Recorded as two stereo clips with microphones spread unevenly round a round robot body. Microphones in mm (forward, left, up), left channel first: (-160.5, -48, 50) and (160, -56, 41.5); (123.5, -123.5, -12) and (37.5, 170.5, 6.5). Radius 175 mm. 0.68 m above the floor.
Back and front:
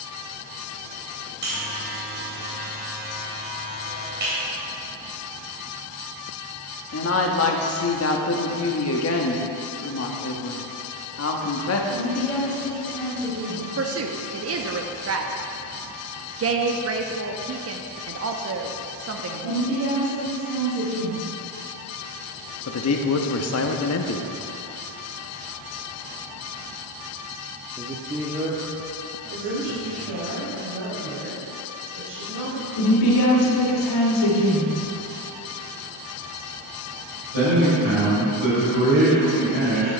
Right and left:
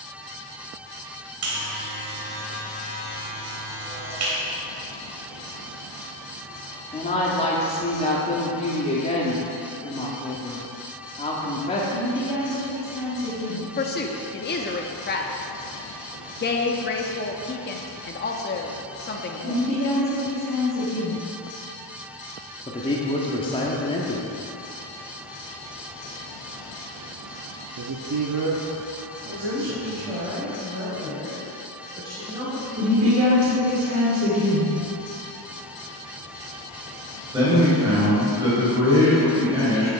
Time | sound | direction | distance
1.4 | a buzzer | 60° left | 3 m
6.9 | a woman speaking | 140° right | 1.3 m
11.9 | a woman speaking | 95° right | 3.5 m
13.8 | a woman speaking | 30° right | 0.9 m
19.4 | a woman speaking | 30° right | 3.5 m
22.7 | a man speaking | 145° right | 0.9 m
27.8 | a man speaking | 75° left | 0.9 m
29.3 | a woman speaking | 30° left | 3.5 m
32.8 | a woman speaking | 165° left | 2 m
37.3 | a man speaking | 30° left | 3.5 m